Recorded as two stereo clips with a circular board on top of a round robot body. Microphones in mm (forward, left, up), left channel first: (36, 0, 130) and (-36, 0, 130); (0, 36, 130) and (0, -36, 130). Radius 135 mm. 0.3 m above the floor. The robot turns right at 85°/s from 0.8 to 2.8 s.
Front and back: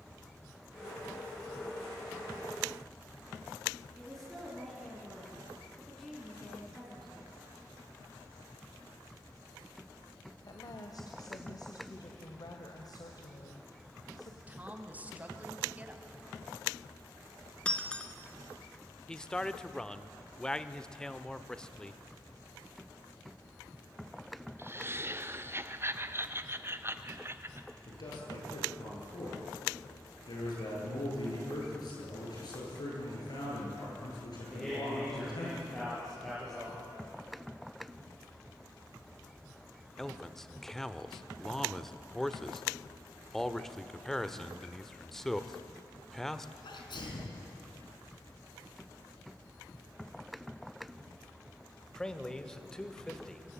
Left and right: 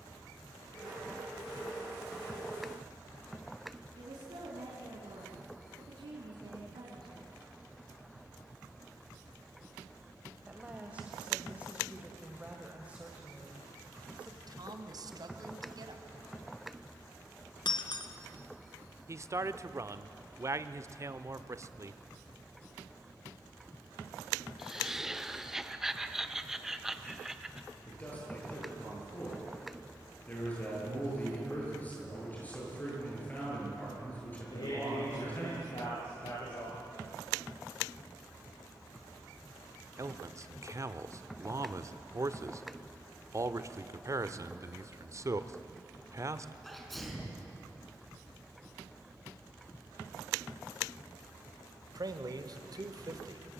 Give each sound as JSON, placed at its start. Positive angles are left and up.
{"t": 4.0, "sound": "a woman speaking", "azimuth_deg": -85, "distance_m": 4.0}
{"t": 10.5, "sound": "a woman speaking", "azimuth_deg": -20, "distance_m": 2.5}
{"t": 14.5, "sound": "a woman speaking", "azimuth_deg": -115, "distance_m": 2.5}
{"t": 17.6, "sound": "breaking glass", "azimuth_deg": 75, "distance_m": 1.5}
{"t": 19.1, "sound": "a man speaking", "azimuth_deg": -75, "distance_m": 1.1}
{"t": 24.6, "sound": "laughter", "azimuth_deg": -170, "distance_m": 1.6}
{"t": 27.9, "sound": "a man speaking", "azimuth_deg": 20, "distance_m": 9.0}
{"t": 34.5, "sound": "a man speaking", "azimuth_deg": 80, "distance_m": 9.0}
{"t": 40.0, "sound": "a man speaking", "azimuth_deg": -85, "distance_m": 1.3}
{"t": 46.6, "sound": "a sneeze", "azimuth_deg": 0, "distance_m": 4.5}
{"t": 52.0, "sound": "a man speaking", "azimuth_deg": -80, "distance_m": 1.9}